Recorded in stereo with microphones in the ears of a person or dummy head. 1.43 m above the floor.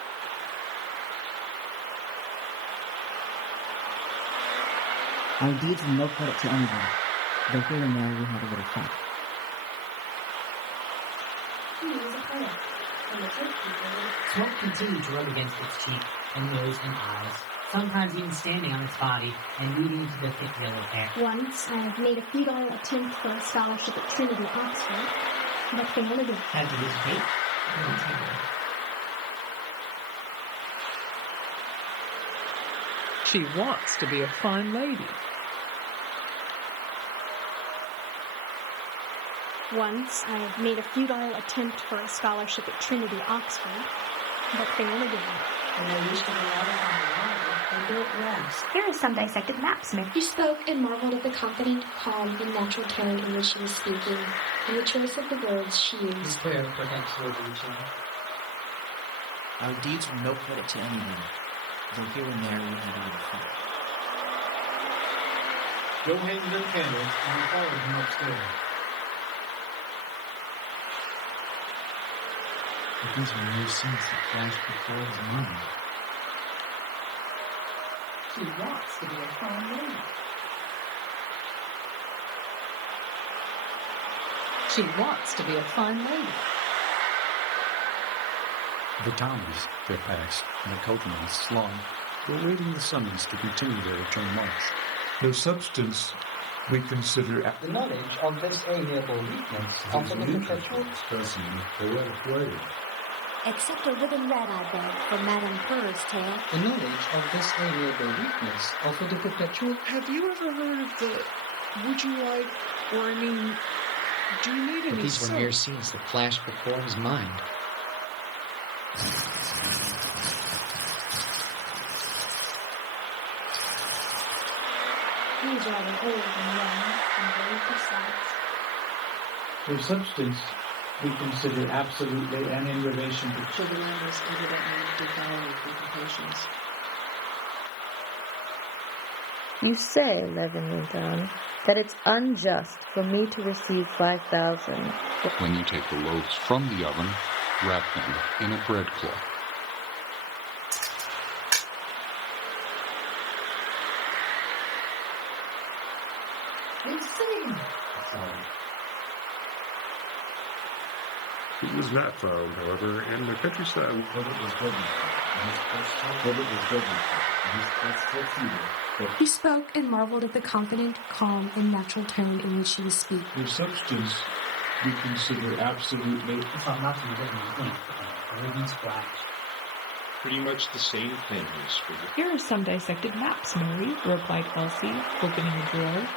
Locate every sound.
5.4 s a man speaking: 15° left (ahead or behind), 0.5 m
11.8 s a woman speaking: 15° right (ahead or behind), 4 m
14.3 s a man speaking: 15° right (ahead or behind), 4.5 m
21.2 s a woman speaking: 40° left (ahead or behind), 0.9 m
26.5 s a woman speaking: 35° right (ahead or behind), 5.5 m
33.2 s a woman speaking: 10° right (ahead or behind), 0.6 m
39.7 s a woman speaking: 35° right (ahead or behind), 0.5 m
45.8 s a woman speaking: 5° right (ahead or behind), 5 m
48.7 s a woman speaking: 15° right (ahead or behind), 1.0 m
50.1 s a woman speaking: 30° right (ahead or behind), 2.5 m
56.2 s a man speaking: centre (ahead or behind), 4 m
59.6 s a man speaking: 70° right (ahead or behind), 1.2 m
66.0 s a man speaking: 45° right (ahead or behind), 3 m
73.0 s a man speaking: 65° left (ahead or behind), 1.8 m
78.3 s a woman speaking: 25° right (ahead or behind), 2.5 m
84.7 s a woman speaking: 55° right (ahead or behind), 1.5 m
89.0 s a man speaking: 65° right (ahead or behind), 0.9 m
95.2 s a man speaking: 65° right (ahead or behind), 1.3 m
97.6 s a man speaking: 15° right (ahead or behind), 4 m
99.8 s a man speaking: 45° right (ahead or behind), 4 m
103.5 s a woman speaking: 70° right (ahead or behind), 1.1 m
106.5 s a man speaking: 50° left (ahead or behind), 1.4 m
109.8 s a woman speaking: 50° right (ahead or behind), 1.0 m
114.9 s a man speaking: 35° right (ahead or behind), 1.4 m
118.9 s crumpling: 10° right (ahead or behind), 1.4 m
125.4 s a woman speaking: centre (ahead or behind), 2.5 m
129.7 s a man speaking: 5° right (ahead or behind), 4.5 m
133.5 s a woman speaking: 60° right (ahead or behind), 1.9 m
139.6 s a woman speaking: 10° left (ahead or behind), 0.5 m
145.4 s a man speaking: 10° right (ahead or behind), 0.6 m
150.7 s a camera shutter: 15° right (ahead or behind), 6 m
156.8 s a man speaking: 5° left (ahead or behind), 4 m
161.6 s a man speaking: 65° left (ahead or behind), 0.8 m
164.1 s a man speaking: 30° right (ahead or behind), 3 m
166.2 s a man speaking: 15° left (ahead or behind), 1.8 m
169.2 s a woman speaking: 60° left (ahead or behind), 0.7 m
173.3 s a man speaking: 30° right (ahead or behind), 2 m
176.5 s a man speaking: 10° right (ahead or behind), 3.5 m
180.2 s a man speaking: 25° left (ahead or behind), 1.7 m
182.2 s a woman speaking: 35° left (ahead or behind), 0.7 m